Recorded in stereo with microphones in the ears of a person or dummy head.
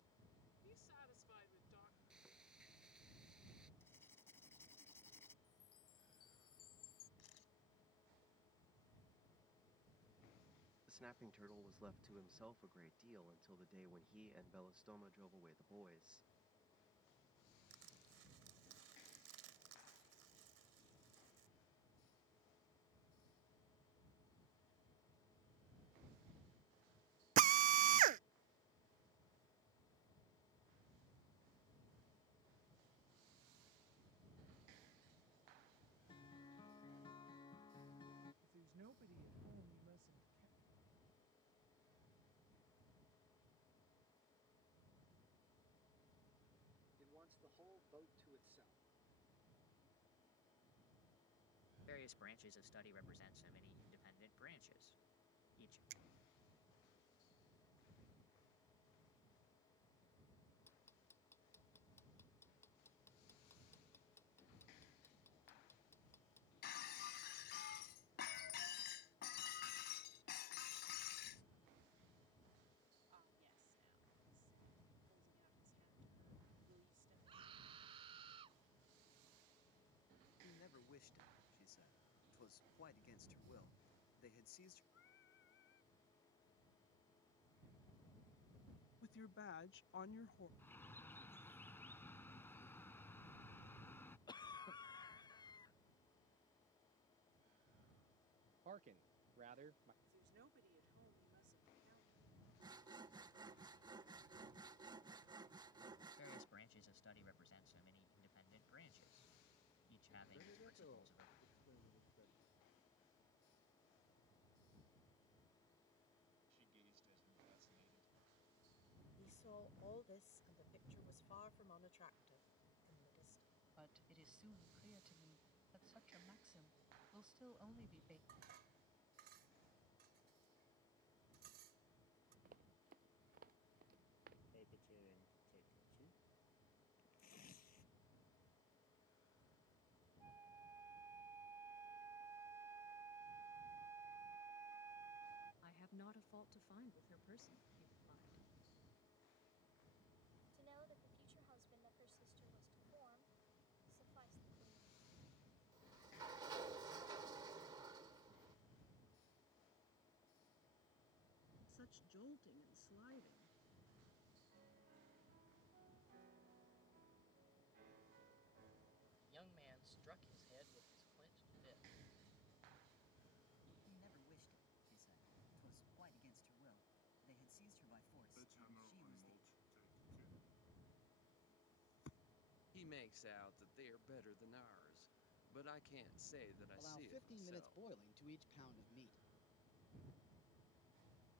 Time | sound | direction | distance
0.6 | a woman speaking | 80° left | ?
2.1 | frying | centre (ahead or behind) | ?
3.8 | writing | 15° left (ahead or behind) | ?
5.4 | a chime | 55° left (ahead or behind) | ?
7.2 | a camera shutter | 80° left | ?
10.9 | a man speaking | 5° right (ahead or behind) | ?
17.7 | crushing | 85° right | ?
27.4 | a drill | 50° right (ahead or behind) | ?
36.1 | a guitar | 30° left (ahead or behind) | ?
38.4 | a woman speaking | 65° right (ahead or behind) | ?
47.0 | a man speaking | 10° right (ahead or behind) | ?
51.9 | a man speaking | 70° left (ahead or behind) | ?
55.9 | a finger snap | 60° right (ahead or behind) | ?
60.7 | ticking | 15° left (ahead or behind) | ?
66.6 | breaking glass | 60° left (ahead or behind) | ?
73.1 | a woman speaking | 45° right (ahead or behind) | ?
77.3 | a scream | 30° right (ahead or behind) | ?
80.4 | a man speaking | 60° left (ahead or behind) | ?
84.9 | singing | 75° left (ahead or behind) | ?
89.0 | a woman speaking | 75° left (ahead or behind) | ?
90.6 | a bird | 15° left (ahead or behind) | ?
94.3 | a cough | 25° left (ahead or behind) | ?
98.7 | a man speaking | 45° right (ahead or behind) | ?
100.0 | a woman speaking | 70° right (ahead or behind) | ?
102.6 | sawing | 25° right (ahead or behind) | ?
106.2 | a man speaking | 80° left | ?
110.3 | a man speaking | 60° left (ahead or behind) | ?
116.5 | a man speaking | 35° right (ahead or behind) | ?
119.2 | a woman speaking | 40° left (ahead or behind) | ?
123.8 | a woman speaking | 5° right (ahead or behind) | ?
128.3 | dishes clattering | 60° right (ahead or behind) | ?
132.4 | running footsteps | 50° right (ahead or behind) | ?
134.5 | tearing paper | 55° left (ahead or behind) | ?
140.2 | a flute | 15° right (ahead or behind) | ?
145.6 | a woman speaking | 60° left (ahead or behind) | ?
150.5 | a woman speaking | 35° right (ahead or behind) | ?
155.7 | a sliding door | 20° right (ahead or behind) | ?
161.7 | a woman speaking | 85° left | ?
164.5 | a piano | 55° right (ahead or behind) | ?
169.2 | a man speaking | centre (ahead or behind) | ?
173.9 | a man speaking | 50° left (ahead or behind) | ?
178.4 | hammering | 75° left (ahead or behind) | ?
182.7 | a woman speaking | 75° left (ahead or behind) | ?
186.8 | a man speaking | 40° left (ahead or behind) | ?